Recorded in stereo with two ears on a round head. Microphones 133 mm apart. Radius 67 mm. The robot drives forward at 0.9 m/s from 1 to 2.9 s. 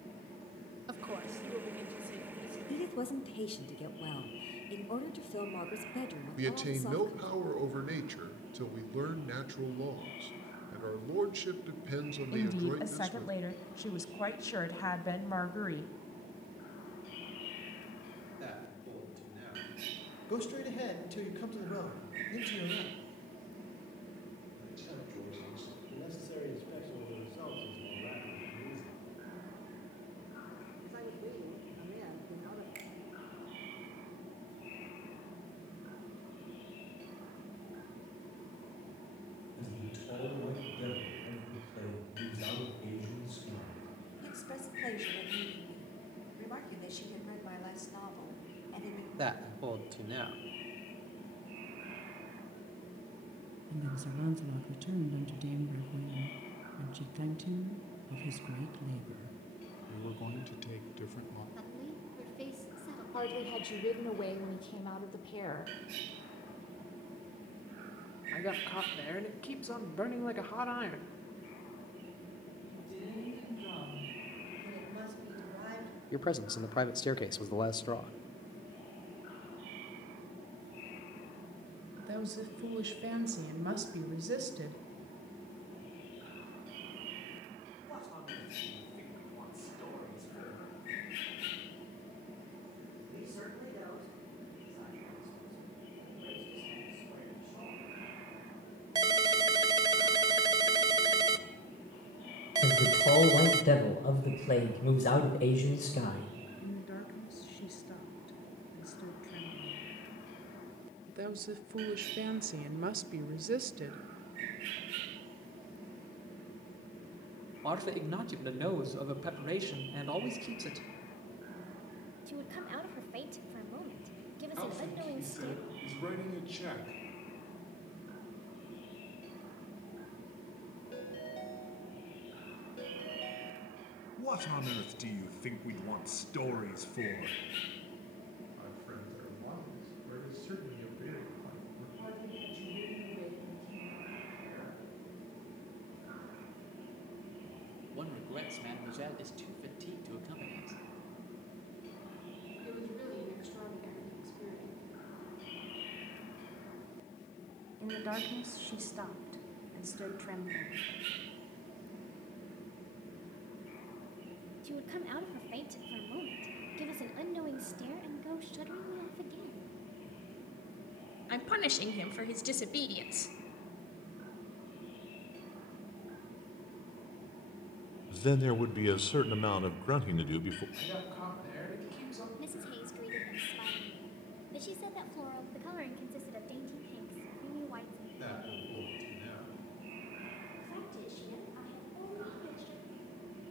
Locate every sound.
0.9 s a woman speaking: 30° right (ahead or behind), 0.6 m; by 2.6 s 10° right (ahead or behind), 1.9 m
2.7 s a woman speaking: 50° left (ahead or behind), 0.7 m; by 7.4 s 40° left (ahead or behind), 0.8 m
6.4 s a man speaking: 85° right, 1.0 m
12.3 s a woman speaking: 20° left (ahead or behind), 0.6 m
18.4 s a man speaking: 50° right (ahead or behind), 4 m
20.3 s a man speaking: 45° left (ahead or behind), 2.5 m
24.6 s a man speaking: 45° right (ahead or behind), 2.5 m
25.9 s a man speaking: 30° left (ahead or behind), 4 m
30.8 s a man speaking: 80° right, 1.2 m
32.8 s a finger snap: 55° right (ahead or behind), 2.5 m
39.6 s a man speaking: 45° left (ahead or behind), 3.5 m
44.2 s a woman speaking: 25° left (ahead or behind), 2 m
49.2 s a man speaking: 35° right (ahead or behind), 0.9 m
53.7 s a woman speaking: 50° right (ahead or behind), 1.1 m
59.9 s a man speaking: 50° left (ahead or behind), 0.7 m
61.5 s a woman speaking: 5° left (ahead or behind), 2.5 m
63.1 s a woman speaking: 35° left (ahead or behind), 0.8 m
68.3 s a woman speaking: 10° left (ahead or behind), 1.3 m
72.7 s a woman speaking: 5° left (ahead or behind), 8 m
74.6 s a woman speaking: 85° right, 4 m
76.1 s a man speaking: 30° left (ahead or behind), 0.5 m
82.0 s a woman speaking: 80° right, 1.6 m
87.8 s a man speaking: centre (ahead or behind), 6 m
93.1 s a man speaking: 40° right (ahead or behind), 6.5 m
99.0 s a ringtone: 25° right (ahead or behind), 0.5 m
102.6 s a man speaking: 50° left (ahead or behind), 1.3 m
106.6 s a woman speaking: 75° left (ahead or behind), 1.8 m
111.1 s a woman speaking: 60° right (ahead or behind), 0.5 m
117.6 s a man speaking: 25° right (ahead or behind), 1.3 m
122.3 s a woman speaking: 50° right (ahead or behind), 0.6 m
124.6 s a man speaking: centre (ahead or behind), 3.5 m
130.9 s a ringtone: 35° left (ahead or behind), 3 m
134.2 s a man speaking: 70° left (ahead or behind), 1.1 m
138.6 s a man speaking: 75° right (ahead or behind), 1.6 m
142.0 s a woman speaking: 75° right (ahead or behind), 3.5 m
147.9 s a man speaking: 45° right (ahead or behind), 1.2 m
152.6 s a woman speaking: centre (ahead or behind), 5.5 m
157.8 s a woman speaking: 15° right (ahead or behind), 1.2 m
164.6 s a woman speaking: 55° right (ahead or behind), 1.1 m
171.3 s a woman speaking: 70° left (ahead or behind), 0.8 m
178.1 s a man speaking: 35° left (ahead or behind), 0.5 m
180.8 s a woman speaking: centre (ahead or behind), 8.5 m
182.4 s a woman speaking: 35° left (ahead or behind), 1.2 m
185.5 s a woman speaking: 15° right (ahead or behind), 1.3 m
188.2 s a man speaking: 55° left (ahead or behind), 4 m
190.6 s a woman speaking: 20° left (ahead or behind), 4 m